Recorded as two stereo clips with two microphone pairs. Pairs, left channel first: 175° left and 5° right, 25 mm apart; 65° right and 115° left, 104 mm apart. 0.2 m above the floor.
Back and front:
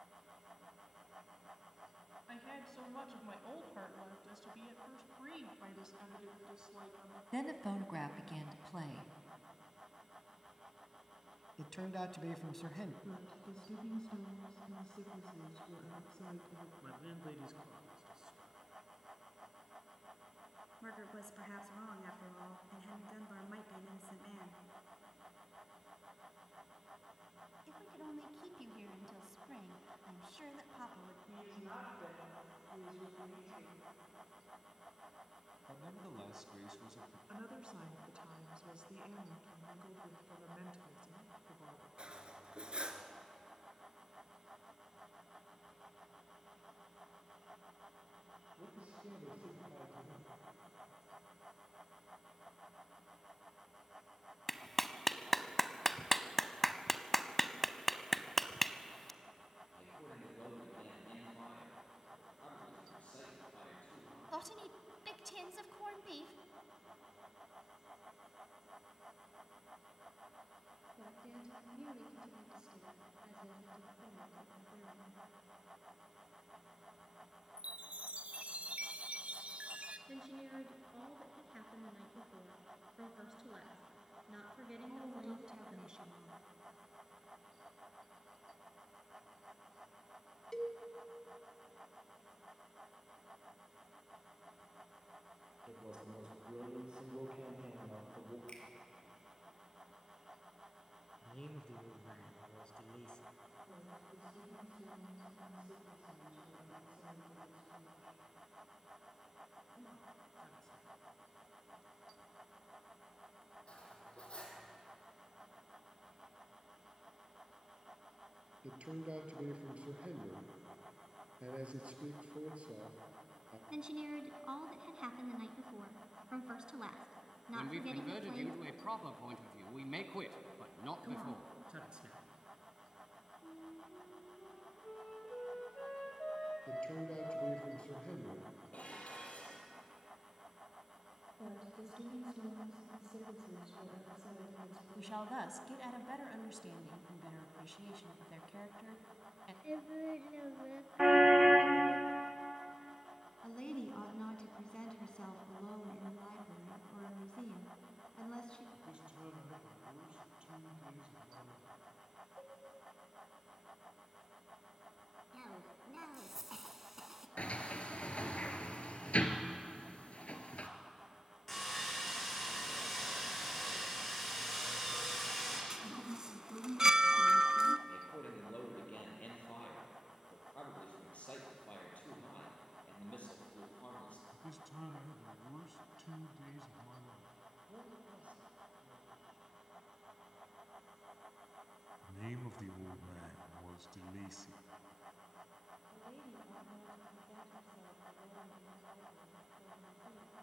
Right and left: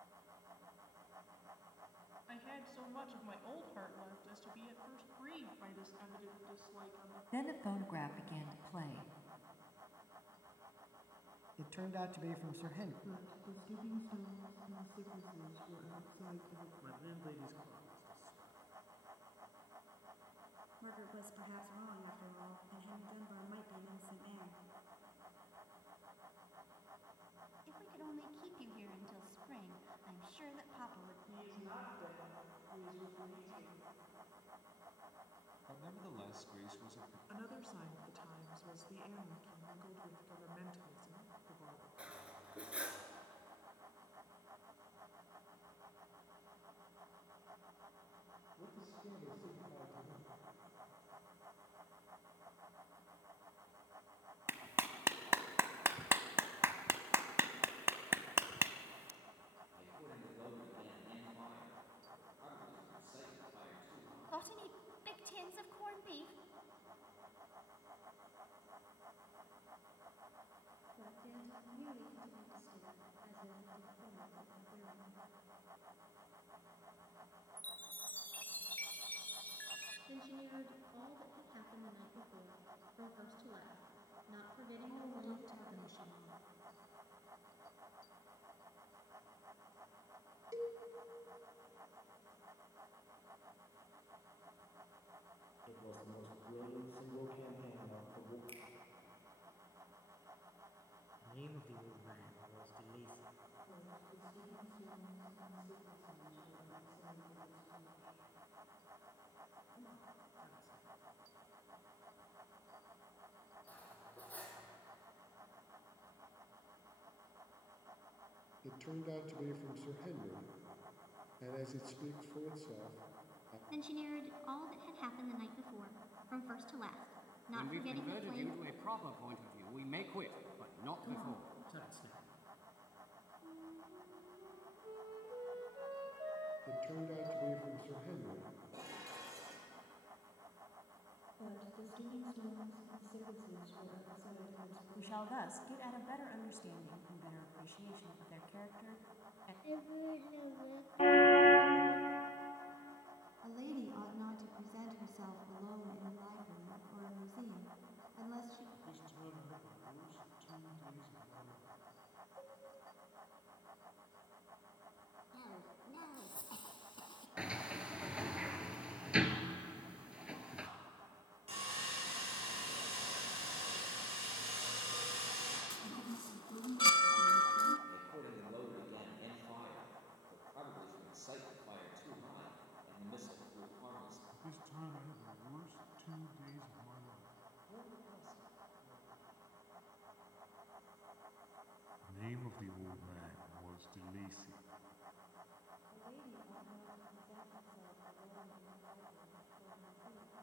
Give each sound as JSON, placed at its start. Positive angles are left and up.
{"t": 2.3, "sound": "a woman speaking", "azimuth_deg": -145, "distance_m": 1.6}
{"t": 7.3, "sound": "a woman speaking", "azimuth_deg": -100, "distance_m": 1.1}
{"t": 11.6, "sound": "a man speaking", "azimuth_deg": 120, "distance_m": 1.0}
{"t": 13.0, "sound": "a woman speaking", "azimuth_deg": -135, "distance_m": 2.0}
{"t": 16.8, "sound": "a man speaking", "azimuth_deg": 55, "distance_m": 2.5}
{"t": 20.8, "sound": "a woman speaking", "azimuth_deg": 105, "distance_m": 2.0}
{"t": 27.7, "sound": "a woman speaking", "azimuth_deg": 45, "distance_m": 1.3}
{"t": 31.3, "sound": "a woman speaking", "azimuth_deg": 65, "distance_m": 8.5}
{"t": 35.7, "sound": "a man speaking", "azimuth_deg": 25, "distance_m": 1.5}
{"t": 37.3, "sound": "a woman speaking", "azimuth_deg": 30, "distance_m": 2.5}
{"t": 42.0, "sound": "cutlery clinking", "azimuth_deg": 35, "distance_m": 2.0}
{"t": 48.6, "sound": "a man speaking", "azimuth_deg": -15, "distance_m": 5.0}
{"t": 54.5, "sound": "a clap", "azimuth_deg": 110, "distance_m": 0.9}
{"t": 59.7, "sound": "a man speaking", "azimuth_deg": -175, "distance_m": 7.5}
{"t": 64.3, "sound": "a woman speaking", "azimuth_deg": -105, "distance_m": 1.0}
{"t": 71.0, "sound": "a woman speaking", "azimuth_deg": 50, "distance_m": 4.5}
{"t": 77.6, "sound": "a chime", "azimuth_deg": 5, "distance_m": 1.0}
{"t": 80.1, "sound": "a woman speaking", "azimuth_deg": 70, "distance_m": 2.5}
{"t": 84.9, "sound": "a woman speaking", "azimuth_deg": -40, "distance_m": 1.7}
{"t": 90.5, "sound": "a cowbell", "azimuth_deg": 135, "distance_m": 1.6}
{"t": 95.7, "sound": "a man speaking", "azimuth_deg": -55, "distance_m": 6.0}
{"t": 98.5, "sound": "a finger snap", "azimuth_deg": 130, "distance_m": 4.0}
{"t": 101.2, "sound": "a man speaking", "azimuth_deg": -140, "distance_m": 2.0}
{"t": 103.7, "sound": "a woman speaking", "azimuth_deg": -10, "distance_m": 9.5}
{"t": 109.7, "sound": "a man speaking", "azimuth_deg": -120, "distance_m": 3.5}
{"t": 113.7, "sound": "cutlery clinking", "azimuth_deg": -145, "distance_m": 4.0}
{"t": 118.6, "sound": "a man speaking", "azimuth_deg": 20, "distance_m": 3.5}
{"t": 123.7, "sound": "a woman speaking", "azimuth_deg": 35, "distance_m": 1.6}
{"t": 127.5, "sound": "a man speaking", "azimuth_deg": 65, "distance_m": 1.3}
{"t": 131.0, "sound": "a man speaking", "azimuth_deg": -40, "distance_m": 3.0}
{"t": 133.4, "sound": "a flute", "azimuth_deg": 150, "distance_m": 3.0}
{"t": 136.7, "sound": "a man speaking", "azimuth_deg": -145, "distance_m": 4.5}
{"t": 138.7, "sound": "dishes clattering", "azimuth_deg": 170, "distance_m": 3.5}
{"t": 141.4, "sound": "a woman speaking", "azimuth_deg": -70, "distance_m": 5.0}
{"t": 144.9, "sound": "a woman speaking", "azimuth_deg": -85, "distance_m": 1.7}
{"t": 149.6, "sound": "singing", "azimuth_deg": -55, "distance_m": 1.0}
{"t": 151.0, "sound": "a car horn", "azimuth_deg": -75, "distance_m": 6.5}
{"t": 153.4, "sound": "a woman speaking", "azimuth_deg": 150, "distance_m": 2.5}
{"t": 158.7, "sound": "a man speaking", "azimuth_deg": -45, "distance_m": 4.5}
{"t": 162.4, "sound": "a cowbell", "azimuth_deg": -155, "distance_m": 6.0}
{"t": 165.3, "sound": "a cough", "azimuth_deg": -75, "distance_m": 2.0}
{"t": 167.4, "sound": "a sliding door", "azimuth_deg": -170, "distance_m": 1.9}
{"t": 171.5, "sound": "sawing", "azimuth_deg": 95, "distance_m": 6.5}
{"t": 175.7, "sound": "a chime", "azimuth_deg": -60, "distance_m": 0.7}
{"t": 177.9, "sound": "a man speaking", "azimuth_deg": 165, "distance_m": 5.5}
{"t": 184.3, "sound": "a man speaking", "azimuth_deg": 80, "distance_m": 1.1}
{"t": 187.7, "sound": "a man speaking", "azimuth_deg": -10, "distance_m": 5.0}
{"t": 192.0, "sound": "a man speaking", "azimuth_deg": 65, "distance_m": 1.0}
{"t": 195.9, "sound": "a woman speaking", "azimuth_deg": -135, "distance_m": 4.5}